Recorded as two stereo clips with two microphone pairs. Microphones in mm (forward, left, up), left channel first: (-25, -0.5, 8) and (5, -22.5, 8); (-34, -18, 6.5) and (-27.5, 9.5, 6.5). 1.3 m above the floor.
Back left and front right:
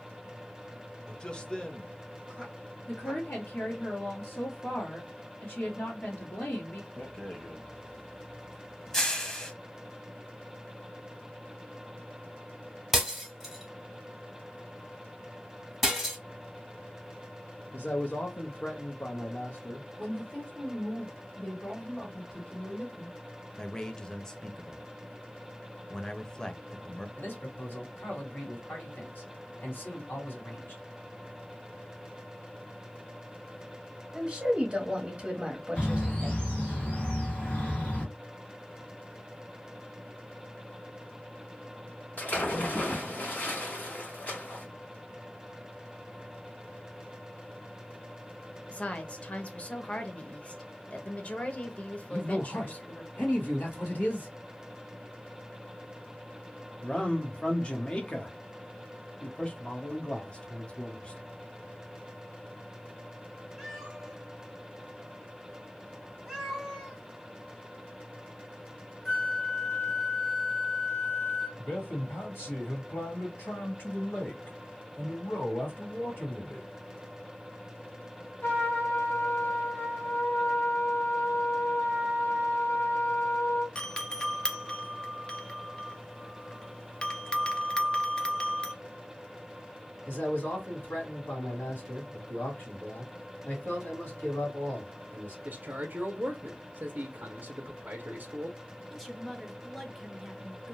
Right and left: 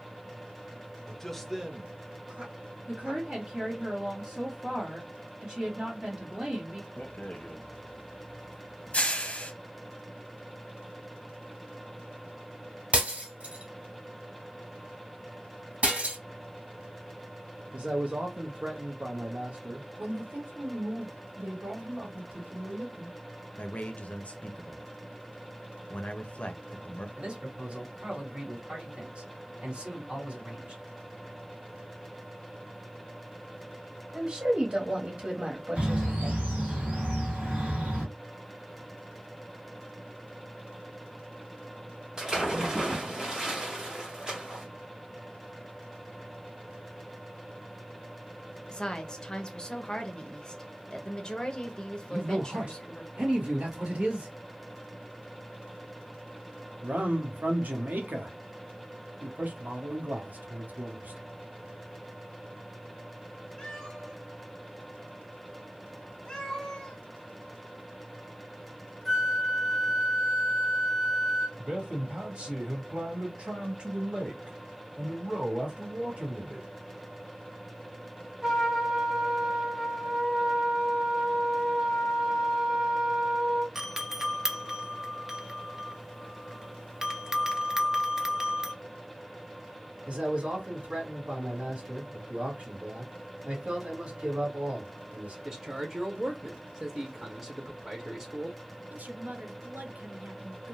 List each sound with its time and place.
1.1 s a man speaking: 160° right, 0.6 m; by 3.2 s 60° left, 1.2 m
2.9 s a woman speaking: 130° left, 1.3 m
7.0 s a rattle: 145° right, 0.8 m
12.9 s breaking glass: 55° left, 1.5 m
17.7 s a man speaking: 115° left, 0.6 m
20.0 s a woman speaking: 75° left, 1.1 m
23.6 s a man speaking: 145° right, 0.6 m
27.2 s a man speaking: 125° left, 1.5 m
34.1 s a woman speaking: 40° left, 0.8 m
35.8 s a bird: 105° left, 1.5 m
42.2 s a splash: 145° left, 1.4 m
48.7 s a woman speaking: 165° right, 0.7 m
52.1 s a man speaking: 115° left, 1.5 m
56.8 s a man speaking: 85° left, 0.8 m
63.6 s a cat meowing: 120° right, 1.1 m
69.0 s a flute: 135° left, 1.0 m
71.6 s a man speaking: 130° left, 1.7 m
78.4 s a trumpet: 155° left, 0.9 m
83.8 s a doorbell: 125° left, 0.5 m
90.1 s a man speaking: 120° left, 1.6 m
95.5 s a man speaking: 5° left, 0.5 m
98.9 s a woman speaking: 55° left, 0.9 m